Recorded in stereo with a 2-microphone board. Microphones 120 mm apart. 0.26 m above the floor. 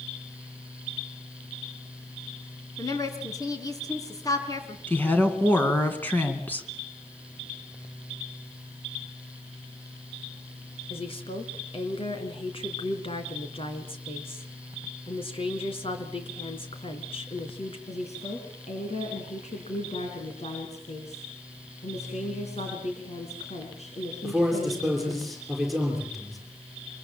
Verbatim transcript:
Remember, its continued use tends to stop hair from... She had a horror of trims. As he spoke, anger and hatred grew dark in the giant's face, and the stranger saw the big hands clench in the huge... As he spoke, anger and hatred grew dark in the giant's face, and the stranger saw the big hands clench in the huge... The forest disposes of its own victims.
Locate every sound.
2.8 s a woman speaking: 30° left (ahead or behind), 4 m
4.9 s a woman speaking: 15° left (ahead or behind), 3.5 m
10.9 s a woman speaking: 50° left (ahead or behind), 3 m
17.9 s a woman speaking: 65° left (ahead or behind), 4 m
24.2 s a man speaking: centre (ahead or behind), 7 m